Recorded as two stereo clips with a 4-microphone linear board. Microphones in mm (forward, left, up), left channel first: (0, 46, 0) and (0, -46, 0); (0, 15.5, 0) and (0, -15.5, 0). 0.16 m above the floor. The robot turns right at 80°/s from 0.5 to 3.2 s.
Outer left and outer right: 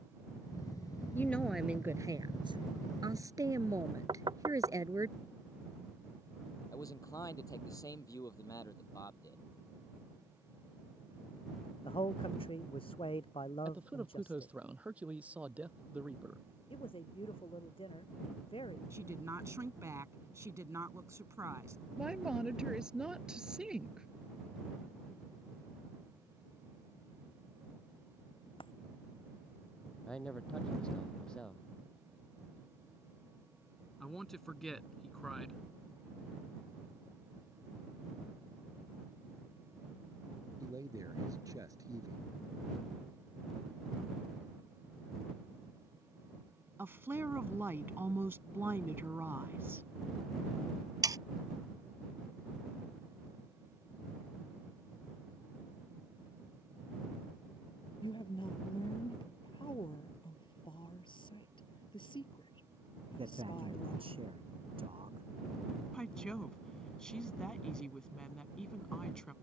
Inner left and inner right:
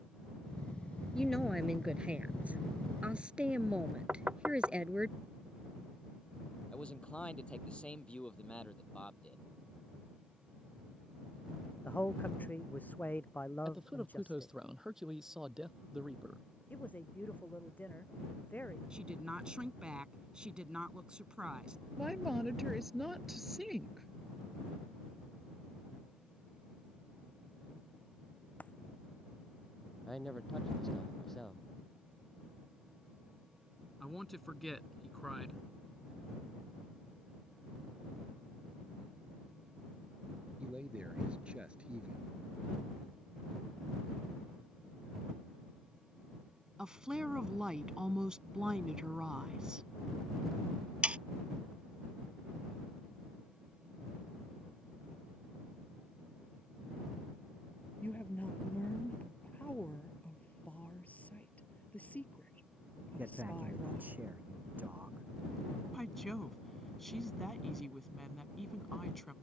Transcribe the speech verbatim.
You know I'm in good hands. I'll stay a moment. Here is Edward. I was inclined to take the same view of the matter that Bob did. The whole country was swayed by love. At the foot of Pluto's throne, Hercules saw Death the Reaper. It was a beautiful little dinner. Very. She did not shrink back. She did not look surprised. My monitor is not to sync. I never touched the stuff myself. I want to forget, he cried. He lay there, his chest heaving. A flare of light almost blinded her eyes. You have not learned the power of far sight, the secret. Get back in your chair, you dog. By Jove, she's that easy with men that even I tremble.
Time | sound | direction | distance
1.1 | a woman speaking | 150° left | ?
4.1 | knocking | 55° right (ahead or behind) | ?
6.7 | a man speaking | 40° left (ahead or behind) | ?
11.8 | a man speaking | 80° left | ?
13.7 | a man speaking | 15° right (ahead or behind) | ?
16.7 | a woman speaking | 80° left | ?
18.9 | a woman speaking | 30° right (ahead or behind) | ?
22.0 | a woman speaking | 5° right (ahead or behind) | ?
28.6 | a dropped coin | 70° left (ahead or behind) | ?
30.1 | a man speaking | 10° left (ahead or behind) | ?
34.0 | a man speaking | 5° left (ahead or behind) | ?
40.6 | a man speaking | 40° right (ahead or behind) | ?
46.8 | a woman speaking | 25° right (ahead or behind) | ?
51.0 | sawing | 45° right (ahead or behind) | ?
58.0 | a woman speaking | 60° left (ahead or behind) | ?
63.2 | a man speaking | 85° right | ?
65.9 | a woman speaking | 10° left (ahead or behind) | ?